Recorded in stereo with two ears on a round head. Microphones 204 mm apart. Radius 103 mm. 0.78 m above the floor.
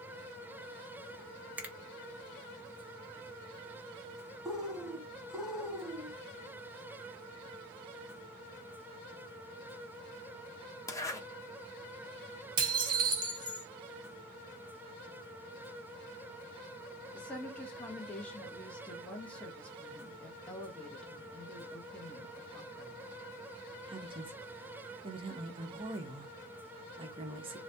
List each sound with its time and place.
1.6 s a finger snap: 10° right (ahead or behind), 0.5 m
4.5 s a bird: centre (ahead or behind), 0.9 m
10.9 s a zipper: 15° left (ahead or behind), 0.5 m
12.6 s dishes clattering: 20° right (ahead or behind), 0.6 m
17.1 s a woman speaking: 5° left (ahead or behind), 0.8 m
23.9 s a woman speaking: 25° right (ahead or behind), 0.6 m